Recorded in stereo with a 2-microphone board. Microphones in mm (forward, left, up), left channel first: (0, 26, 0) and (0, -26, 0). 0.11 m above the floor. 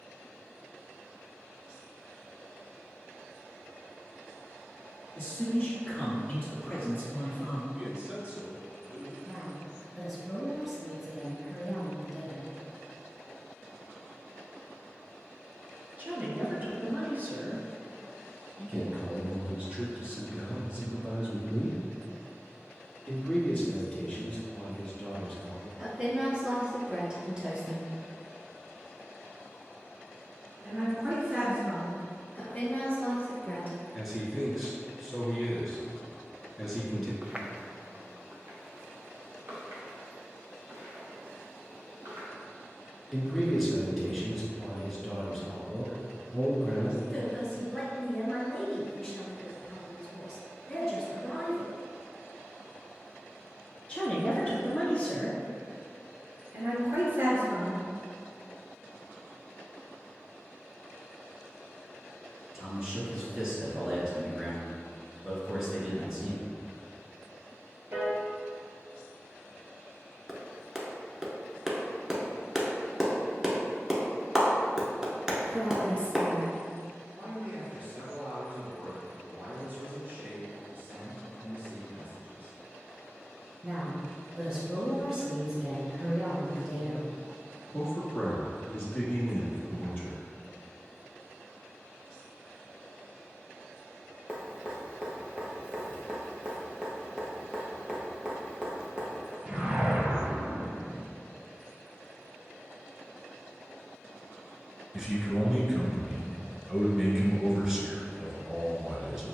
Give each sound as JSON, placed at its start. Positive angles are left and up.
{"t": 5.2, "sound": "a man speaking", "side_deg": 20, "distance_m": 1.8}
{"t": 7.7, "sound": "a man speaking", "side_deg": -20, "distance_m": 1.3}
{"t": 9.2, "sound": "a woman speaking", "side_deg": -5, "distance_m": 1.2}
{"t": 16.0, "sound": "a woman speaking", "side_deg": -35, "distance_m": 1.5}
{"t": 18.6, "sound": "a man speaking", "side_deg": -20, "distance_m": 1.5}
{"t": 23.1, "sound": "a man speaking", "side_deg": 25, "distance_m": 1.6}
{"t": 25.8, "sound": "a woman speaking", "side_deg": -20, "distance_m": 1.3}
{"t": 30.6, "sound": "a woman speaking", "side_deg": -20, "distance_m": 1.3}
{"t": 32.4, "sound": "a woman speaking", "side_deg": 35, "distance_m": 1.4}
{"t": 33.9, "sound": "a man speaking", "side_deg": -5, "distance_m": 1.1}
{"t": 37.2, "sound": "footsteps", "side_deg": -15, "distance_m": 0.6}
{"t": 43.1, "sound": "a man speaking", "side_deg": 0, "distance_m": 1.5}
{"t": 47.1, "sound": "a woman speaking", "side_deg": 10, "distance_m": 1.7}
{"t": 53.9, "sound": "a woman speaking", "side_deg": 25, "distance_m": 1.5}
{"t": 56.5, "sound": "a woman speaking", "side_deg": -45, "distance_m": 1.5}
{"t": 62.5, "sound": "a man speaking", "side_deg": -10, "distance_m": 1.6}
{"t": 67.9, "sound": "a piano", "side_deg": -45, "distance_m": 1.5}
{"t": 70.3, "sound": "a clap", "side_deg": -5, "distance_m": 0.9}
{"t": 75.5, "sound": "a woman speaking", "side_deg": 25, "distance_m": 1.4}
{"t": 77.2, "sound": "a man speaking", "side_deg": -30, "distance_m": 1.8}
{"t": 83.6, "sound": "a woman speaking", "side_deg": -5, "distance_m": 1.4}
{"t": 87.7, "sound": "a man speaking", "side_deg": 30, "distance_m": 1.3}
{"t": 94.3, "sound": "dripping", "side_deg": -20, "distance_m": 0.9}
{"t": 99.5, "sound": "a whoosh", "side_deg": -30, "distance_m": 0.8}
{"t": 104.9, "sound": "a man speaking", "side_deg": -10, "distance_m": 1.2}